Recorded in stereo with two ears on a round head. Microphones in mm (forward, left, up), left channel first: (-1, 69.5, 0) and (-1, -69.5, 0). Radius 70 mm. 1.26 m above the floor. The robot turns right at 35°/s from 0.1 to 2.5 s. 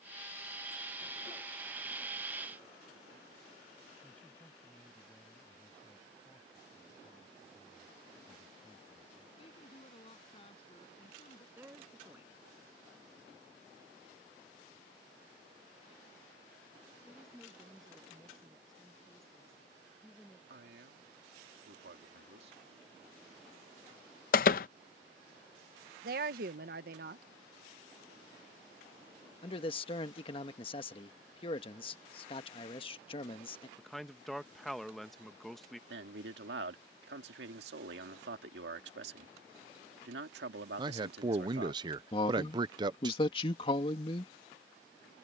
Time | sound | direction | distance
4.0 | a man speaking | 10° left (ahead or behind) | ?
9.4 | a woman speaking | 35° left (ahead or behind) | ?
11.6 | a woman speaking | 15° right (ahead or behind) | ?
17.1 | a woman speaking | centre (ahead or behind) | ?
20.5 | a man speaking | 75° right (ahead or behind) | ?
24.3 | a door slam | 60° left (ahead or behind) | ?
26.0 | a woman speaking | 65° right (ahead or behind) | ?
29.4 | a man speaking | 35° left (ahead or behind) | ?
33.8 | a man speaking | centre (ahead or behind) | ?
35.9 | a man speaking | 80° right | ?
40.8 | a man speaking | 25° right (ahead or behind) | ?
42.1 | a man speaking | 35° left (ahead or behind) | ?